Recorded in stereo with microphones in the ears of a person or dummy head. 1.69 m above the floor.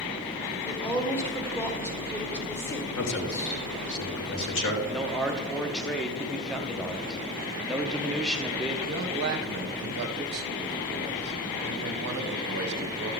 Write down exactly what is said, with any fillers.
They always forget to pay for the receipt. No art or trade could be founded on it. No diminution of it. No lack of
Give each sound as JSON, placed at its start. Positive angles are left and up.
{"t": 0.7, "sound": "a woman speaking", "side_deg": 15, "distance_m": 1.3}
{"t": 3.0, "sound": "a man speaking", "side_deg": 75, "distance_m": 1.5}
{"t": 4.9, "sound": "a man speaking", "side_deg": 0, "distance_m": 0.6}
{"t": 8.9, "sound": "a man speaking", "side_deg": -60, "distance_m": 1.1}